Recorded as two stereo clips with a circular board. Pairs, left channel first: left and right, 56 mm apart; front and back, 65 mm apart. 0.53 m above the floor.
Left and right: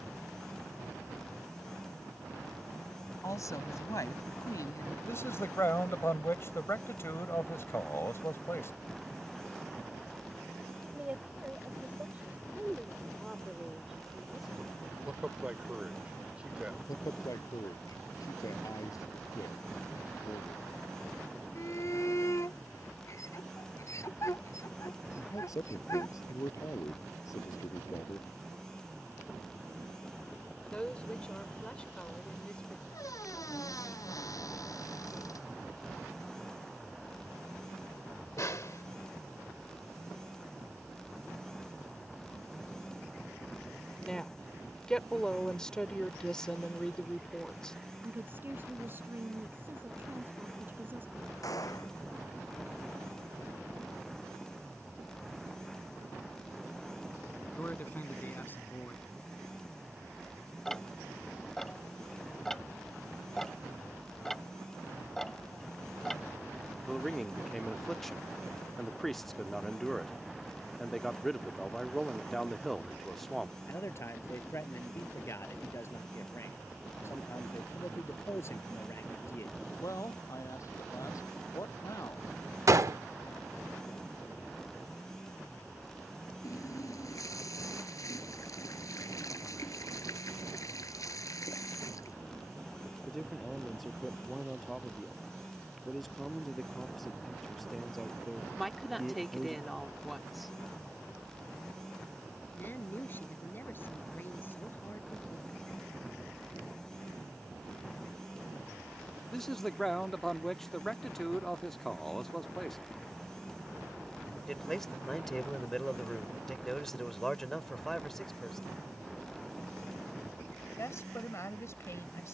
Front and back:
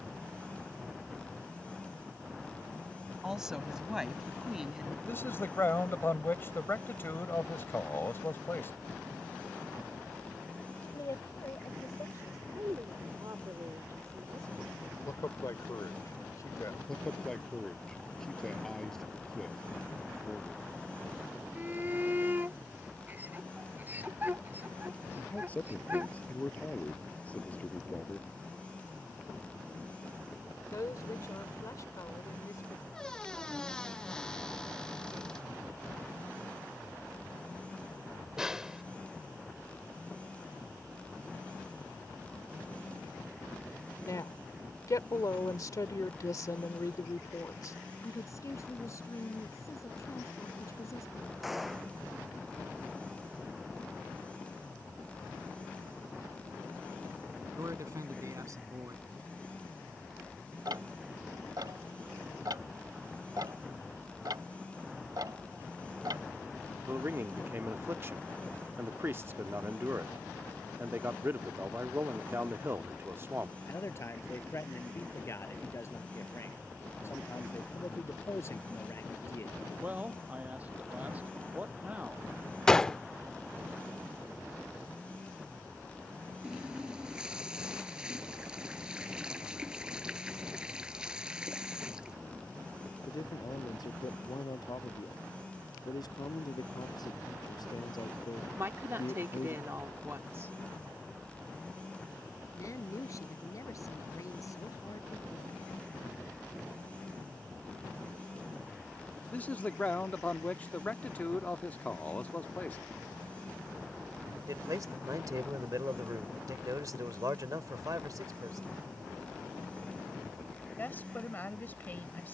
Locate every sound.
3.2 s a woman speaking: 100° left
5.0 s a man speaking: 55° left
10.8 s a woman speaking: 30° right
12.6 s a woman speaking: 175° right
15.1 s a man speaking: 25° right
16.9 s a man speaking: 85° left
21.6 s a shout: 120° left
25.1 s a man speaking: 70° left
30.7 s a woman speaking: 20° left
32.9 s a squeak: 80° left
38.4 s a snare drum: 100° left
44.0 s a woman speaking: 15° left
48.0 s a woman speaking: 40° right
51.4 s a gunshot: 95° left
57.6 s a man speaking: 145° left
60.6 s ticking: 170° left
66.9 s a man speaking: 170° left
73.7 s a man speaking: 50° left
79.8 s a man speaking: 115° left
82.7 s a gunshot: 80° right
86.4 s a running tap: 105° left
93.1 s a man speaking: straight ahead
98.6 s a woman speaking: straight behind
102.5 s a woman speaking: 35° left
109.3 s a man speaking: 15° left
114.5 s a man speaking: 170° left
120.8 s a woman speaking: 60° left